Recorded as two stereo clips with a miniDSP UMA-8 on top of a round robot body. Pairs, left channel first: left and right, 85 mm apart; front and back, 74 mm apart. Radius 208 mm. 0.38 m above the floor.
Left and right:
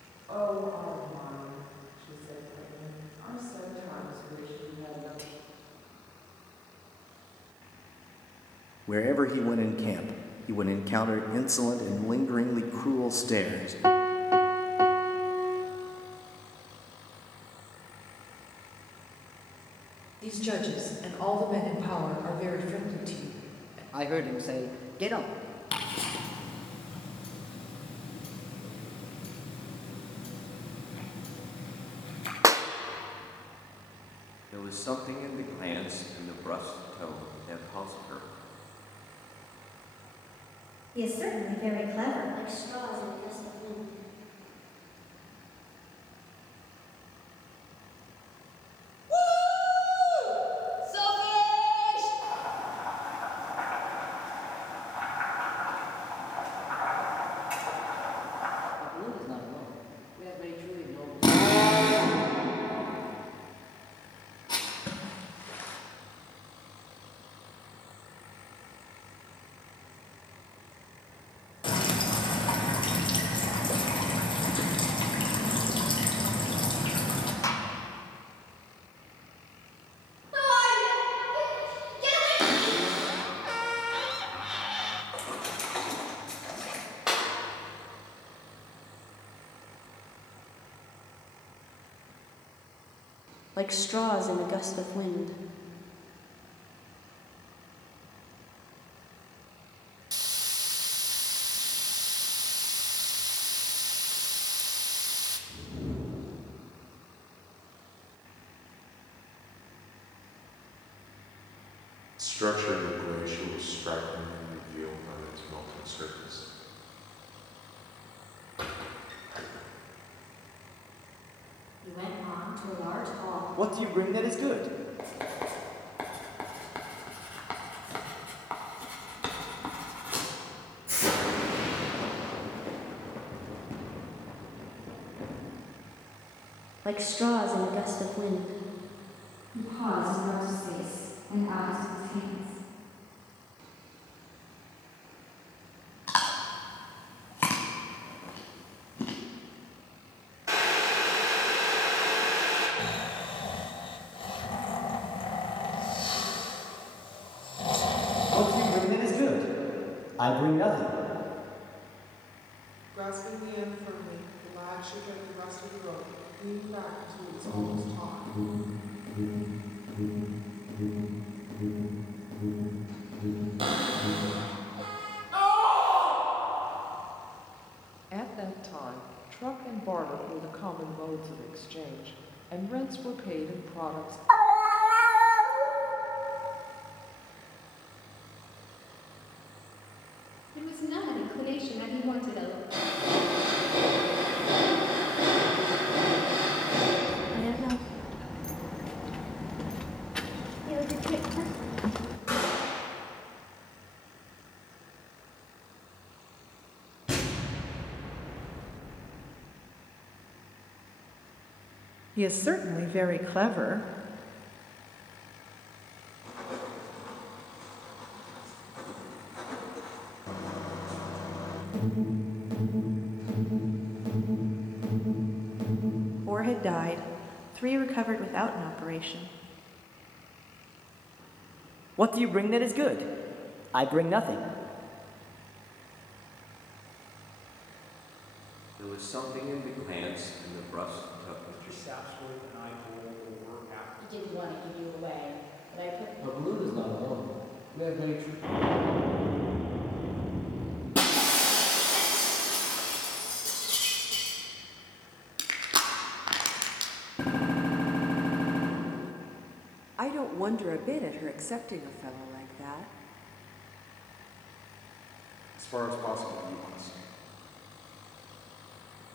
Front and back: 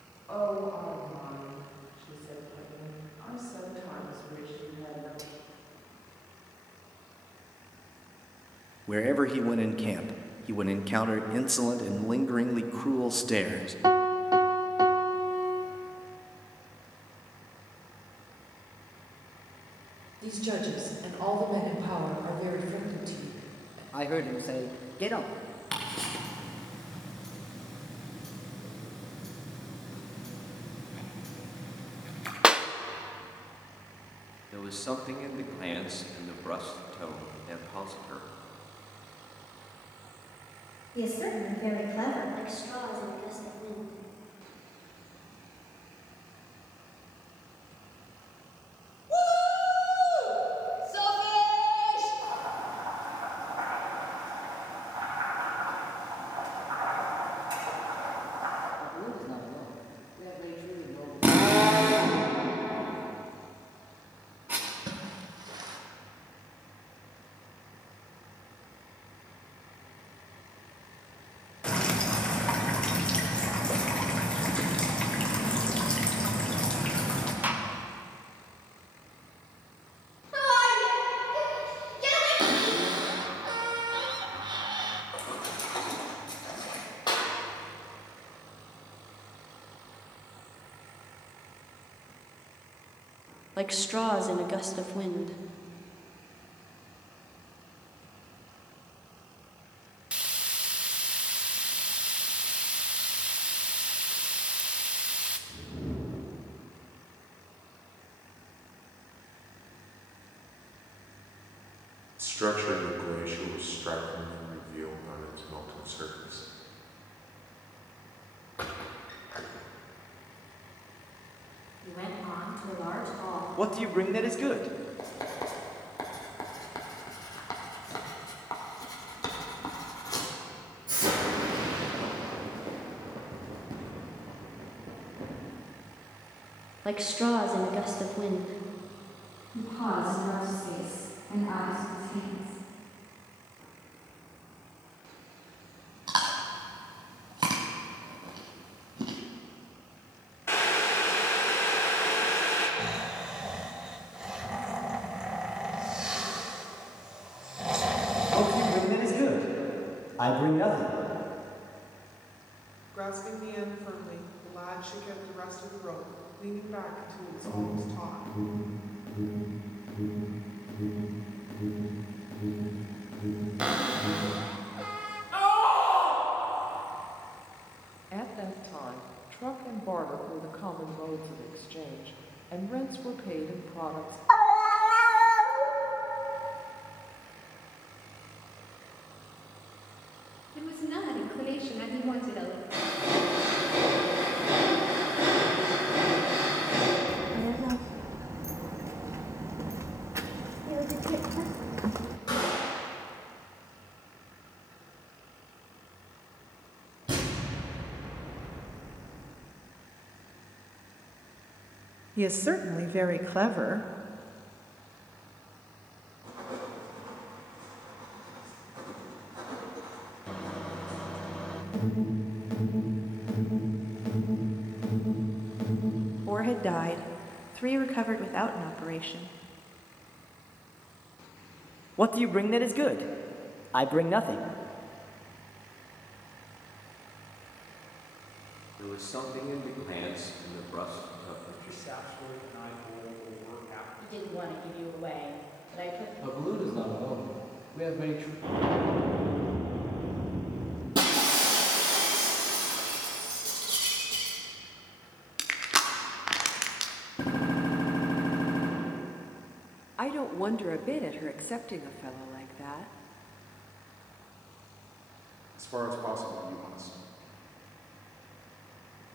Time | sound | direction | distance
0.3 | a woman speaking | 70° right | 4.5 m
5.2 | whispering | 150° right | 1.4 m
8.9 | a man speaking | 85° left | 1.0 m
13.8 | a piano | 145° right | 0.8 m
20.2 | a woman speaking | 170° left | 2.5 m
23.9 | a man speaking | 35° right | 1.2 m
25.7 | ticking | 85° left | 1.2 m
32.4 | a clap | 105° right | 0.6 m
34.5 | a man speaking | 85° left | 1.5 m
40.9 | a woman speaking | 30° right | 3.5 m
42.3 | a woman speaking | 100° right | 5 m
49.1 | a shout | 40° left | 2.5 m
52.2 | boiling | 165° right | 4.5 m
58.8 | a man speaking | 15° left | 1.8 m
61.2 | a drill | 120° left | 2 m
64.7 | a splash | 160° left | 1.2 m
71.6 | dripping | 75° left | 1.3 m
77.4 | a gunshot | 125° left | 1.1 m
80.3 | a shout | 80° right | 3 m
82.4 | a cupboard door | 175° right | 1.0 m
85.1 | a splash | 10° left | 2 m
87.1 | a clap | 5° right | 2 m
93.6 | a woman speaking | 90° left | 1.2 m
100.1 | frying | 110° right | 1.0 m
105.5 | a whoosh | 60° right | 5 m
112.2 | a man speaking | 125° right | 1.9 m
118.6 | a squeak | 65° right | 2 m
121.8 | a woman speaking | 65° right | 5 m
123.6 | a man speaking | 75° right | 1.4 m
125.0 | writing | 25° right | 2 m
130.9 | an explosion | 155° right | 3 m
136.8 | a woman speaking | 105° right | 1.3 m
139.5 | a woman speaking | 55° right | 5.5 m
146.1 | chewing | 155° left | 0.6 m
150.5 | boiling | 45° right | 1.9 m
152.8 | snoring | 100° left | 0.8 m
158.3 | a man speaking | 50° left | 2.5 m
162.9 | a woman speaking | 70° right | 2.5 m
167.4 | an alarm | 65° right | 3.5 m
173.6 | a cupboard door | 105° right | 0.8 m
175.3 | a scream | 60° right | 2.5 m
178.1 | a woman speaking | 35° left | 1.4 m
184.3 | a scream | 50° right | 1.1 m
190.6 | a woman speaking | 70° left | 1.9 m
192.7 | breathing | 120° right | 4.5 m
197.1 | a child speaking | 170° left | 0.6 m
202.3 | a gunshot | 25° left | 3.5 m
207.1 | an explosion | 170° right | 3.5 m
212.2 | a woman speaking | 145° right | 0.9 m
216.2 | writing | 175° right | 4 m
220.3 | a microwave | 75° left | 1.3 m
221.7 | an alarm | 75° right | 4 m
226.3 | a woman speaking | 40° right | 1.0 m
232.0 | a man speaking | 40° right | 0.8 m
238.8 | a man speaking | 35° right | 1.5 m
241.4 | a man speaking | 40° right | 2.5 m
244.0 | a woman speaking | 65° right | 3 m
246.2 | a man speaking | 100° right | 3 m
248.4 | an explosion | 170° right | 1.7 m
250.9 | breaking glass | 160° left | 3.5 m
255.4 | crushing | 95° right | 1.3 m
257.2 | a gunshot | 20° left | 3.5 m
260.0 | a woman speaking | 55° right | 0.9 m
265.6 | a man speaking | 145° left | 2 m